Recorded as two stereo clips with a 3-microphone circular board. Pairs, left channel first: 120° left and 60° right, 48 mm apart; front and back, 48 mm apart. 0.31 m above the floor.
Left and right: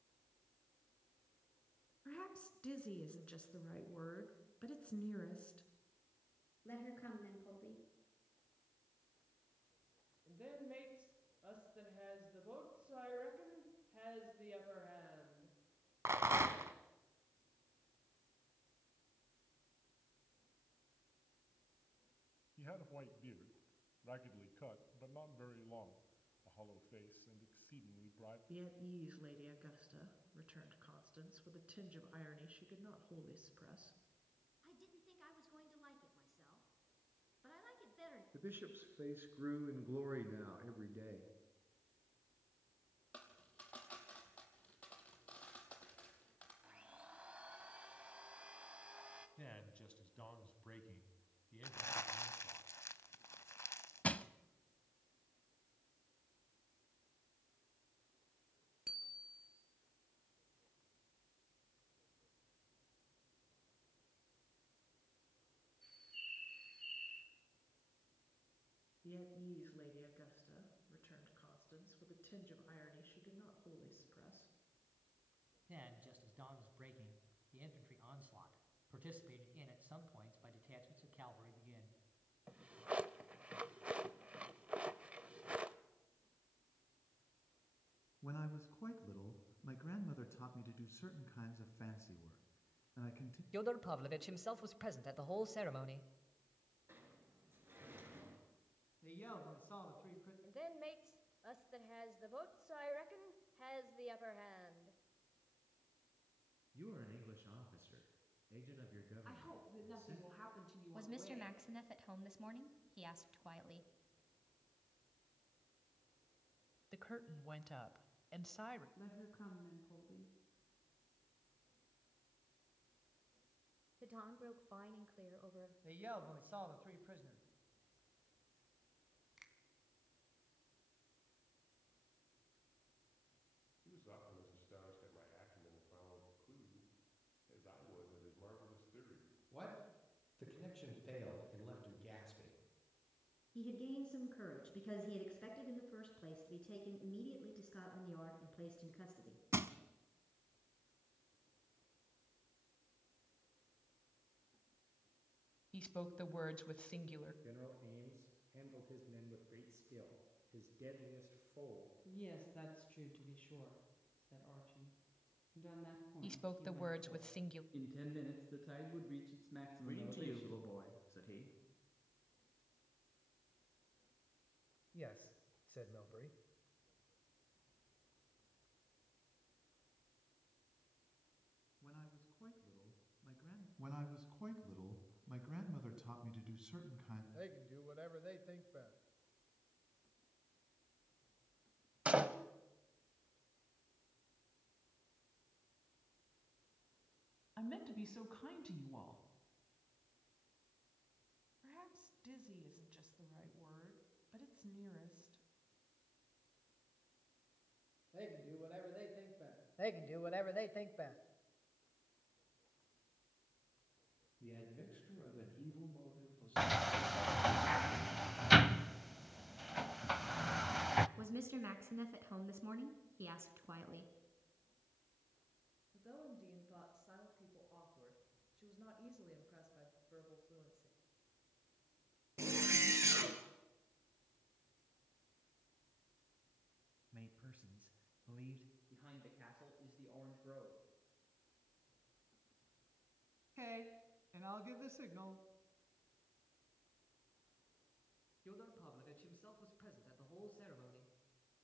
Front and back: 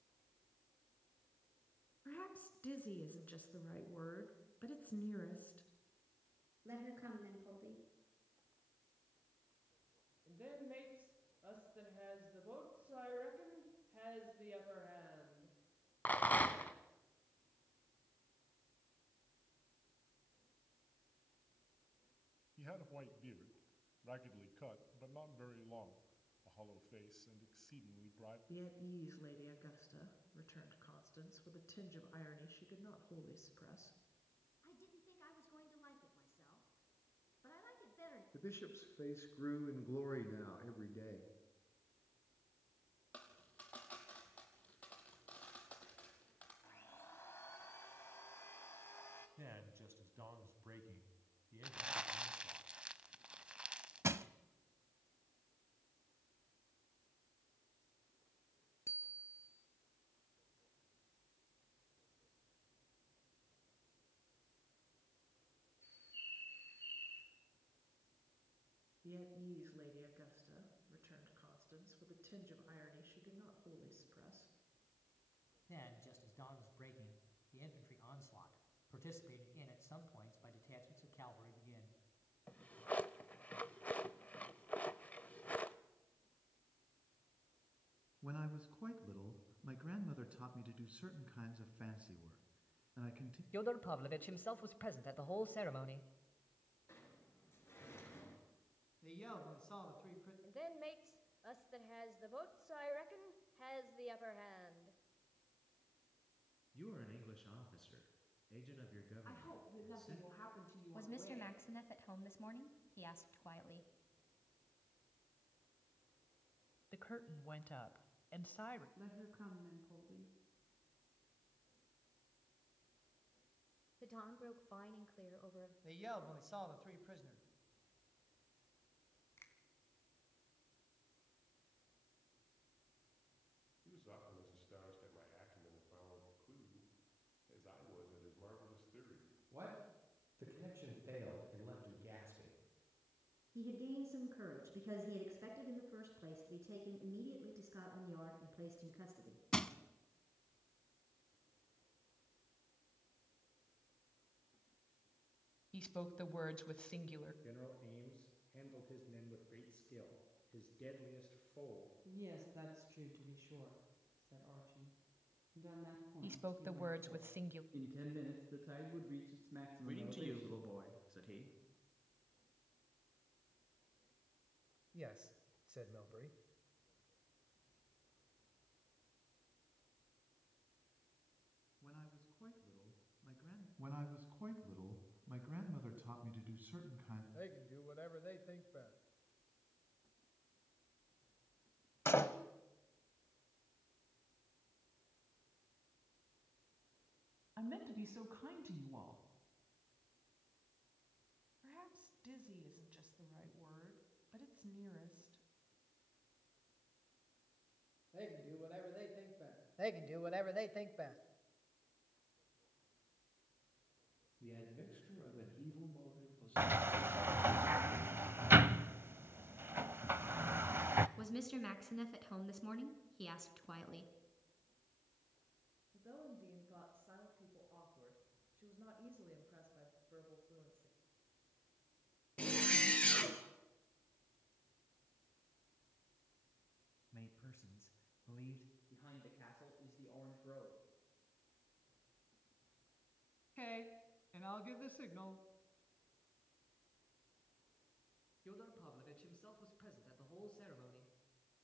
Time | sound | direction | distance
2.0 | a woman speaking | 55° left | 3.5 m
6.7 | a woman speaking | 160° left | 6.5 m
10.3 | a woman speaking | 125° right | 7.5 m
16.1 | a rattle | 50° right | 1.6 m
22.6 | a man speaking | 85° left | 1.5 m
28.5 | a woman speaking | straight ahead | 3.5 m
34.6 | a woman speaking | 25° left | 4 m
38.3 | a man speaking | 20° right | 4 m
43.1 | a dropped coin | 60° left | 3.5 m
46.6 | a blender | 5° right | 2 m
49.4 | a man speaking | straight behind | 2.5 m
51.6 | crumpling | 115° left | 0.6 m
54.0 | crushing | 175° left | 0.6 m
58.9 | a bicycle bell | 20° left | 4 m
65.8 | a bird | 35° left | 3 m
69.0 | a woman speaking | 155° left | 4.5 m
75.7 | a man speaking | 5° right | 2.5 m
82.5 | a drawer | 25° right | 0.7 m
88.2 | a man speaking | 120° left | 3 m
93.5 | a man speaking | 25° left | 1.3 m
96.9 | a sliding door | 25° right | 5.5 m
99.0 | a man speaking | 75° left | 4 m
100.4 | a woman speaking | 115° right | 1.2 m
106.7 | a man speaking | 80° right | 3.5 m
109.2 | a woman speaking | 25° left | 4 m
110.9 | a woman speaking | 15° left | 2 m
116.9 | a woman speaking | 40° left | 1.3 m
119.0 | a woman speaking | 130° left | 3 m
124.0 | a woman speaking | 55° right | 1.4 m
125.8 | a man speaking | 100° right | 2.5 m
129.4 | a finger snap | 25° left | 2.5 m
133.8 | a man speaking | 80° left | 7.5 m
139.5 | a man speaking | 155° right | 10 m
143.6 | a woman speaking | 175° right | 4.5 m
149.5 | crushing | 75° right | 0.8 m
155.7 | a woman speaking | 65° left | 2.0 m
157.4 | a man speaking | 65° right | 4 m
162.1 | a woman speaking | straight behind | 6.5 m
166.2 | a woman speaking | 170° right | 1.5 m
167.7 | a man speaking | 150° right | 3.5 m
169.9 | a man speaking | 105° left | 4 m
174.9 | a man speaking | 130° left | 1.3 m
181.8 | a man speaking | 65° left | 3.5 m
183.8 | a man speaking | 135° right | 3 m
187.3 | a man speaking | 10° right | 1.2 m
192.1 | a door slam | 5° right | 1.0 m
197.6 | a woman speaking | 175° right | 2.5 m
201.6 | a woman speaking | 120° right | 2.5 m
208.1 | a man speaking | 120° right | 7.5 m
209.8 | a man speaking | 125° left | 1.4 m
214.4 | a man speaking | 60° left | 8 m
216.6 | a sliding door | 150° right | 0.5 m
221.2 | a woman speaking | 85° right | 3 m
225.9 | a woman speaking | 135° right | 6 m
232.4 | a zipper | 65° right | 1.9 m
237.1 | a man speaking | 10° right | 1.6 m
238.9 | a man speaking | 5° left | 5 m
243.6 | a woman speaking | 55° right | 2.5 m
248.4 | a man speaking | 65° left | 4.5 m